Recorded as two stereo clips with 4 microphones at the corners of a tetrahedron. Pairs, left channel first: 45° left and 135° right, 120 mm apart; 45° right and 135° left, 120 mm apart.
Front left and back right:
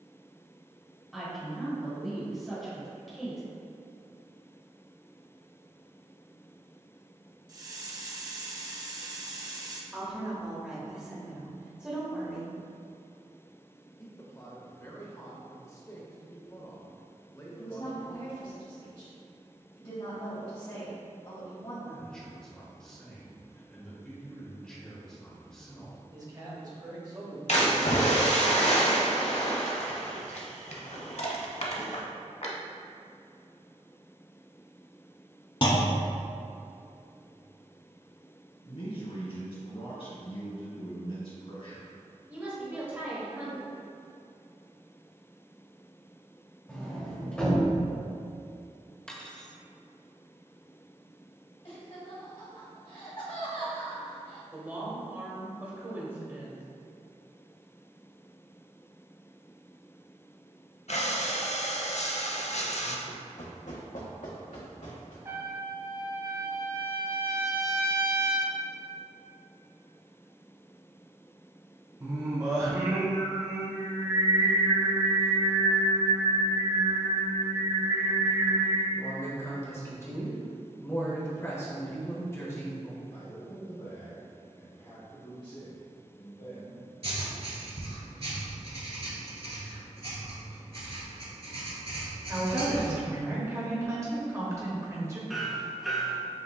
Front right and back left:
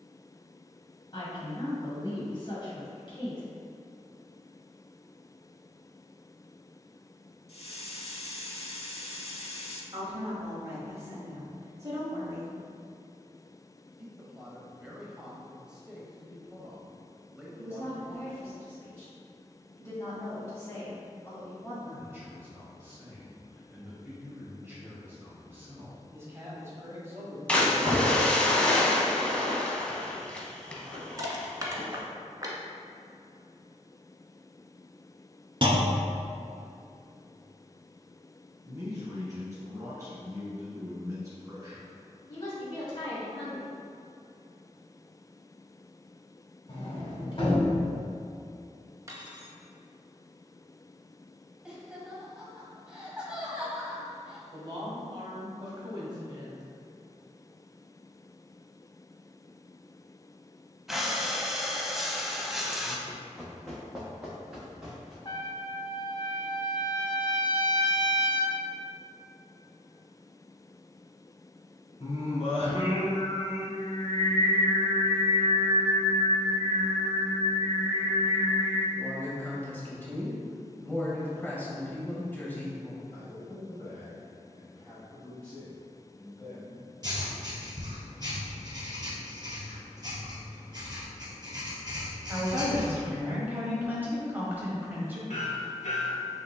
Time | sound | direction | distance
1.1 | a woman speaking | 45° right | 1.8 m
7.5 | a hiss | 75° right | 0.5 m
9.9 | a woman speaking | 155° left | 0.9 m
14.0 | a man speaking | 60° left | 0.9 m
17.6 | a woman speaking | 15° left | 1.8 m
21.8 | a man speaking | 115° left | 1.5 m
26.1 | a man speaking | 170° right | 1.1 m
27.5 | a splash | 35° left | 0.8 m
31.2 | crushing | 75° left | 0.7 m
35.6 | a clunk | 90° left | 0.5 m
38.6 | a man speaking | 75° left | 2.0 m
42.3 | a woman speaking | 70° right | 1.1 m
46.7 | a sliding door | 30° right | 1.4 m
49.1 | cutlery clinking | 125° left | 0.5 m
51.6 | laughter | 55° left | 1.3 m
54.5 | a woman speaking | 160° left | 1.1 m
60.9 | breathing | 50° left | 0.5 m
63.1 | running footsteps | 40° left | 0.9 m
65.2 | a trumpet | 70° right | 0.5 m
72.0 | singing | 70° right | 1.1 m
79.0 | a man speaking | 10° left | 1.1 m
83.1 | a man speaking | 30° left | 1.5 m
87.0 | writing | 170° right | 1.2 m
92.3 | a woman speaking | 165° right | 1.2 m
95.3 | hammering | 45° right | 1.0 m